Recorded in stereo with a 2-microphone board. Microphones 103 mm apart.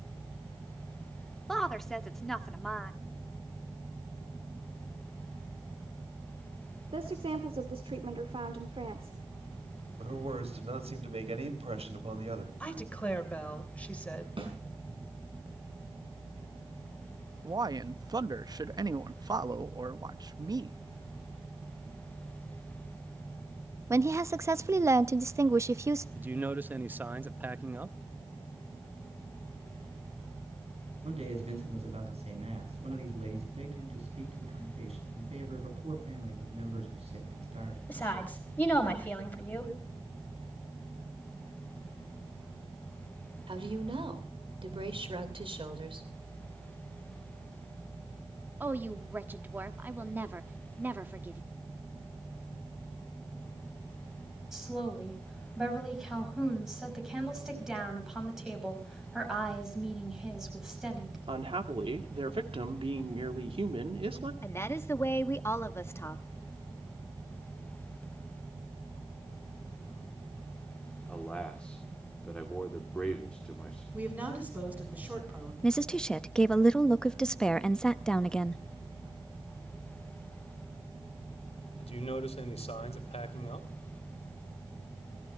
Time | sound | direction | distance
1.5 | a woman speaking | 5° left (ahead or behind) | 1.4 m
6.9 | a woman speaking | 65° right (ahead or behind) | 1.7 m
10.0 | a man speaking | 80° right | 4 m
12.6 | a woman speaking | 15° left (ahead or behind) | 3 m
14.4 | a snare drum | 60° right (ahead or behind) | 6 m
17.4 | a man speaking | 40° right (ahead or behind) | 0.5 m
23.9 | a woman speaking | 30° right (ahead or behind) | 0.5 m
26.1 | a man speaking | 20° right (ahead or behind) | 0.6 m
31.0 | a man speaking | 85° right | 8 m
37.9 | a woman speaking | 20° left (ahead or behind) | 4.5 m
43.5 | a woman speaking | 55° right (ahead or behind) | 3 m
48.6 | a woman speaking | 20° right (ahead or behind) | 1.2 m
54.5 | a woman speaking | 5° right (ahead or behind) | 6 m
61.3 | a woman speaking | 60° right (ahead or behind) | 2 m
64.4 | a woman speaking | 25° left (ahead or behind) | 1.3 m
71.1 | a man speaking | 10° left (ahead or behind) | 2 m
73.9 | a woman speaking | 15° right (ahead or behind) | 6.5 m
75.6 | a woman speaking | 5° left (ahead or behind) | 0.7 m
81.8 | a man speaking | 80° left | 3 m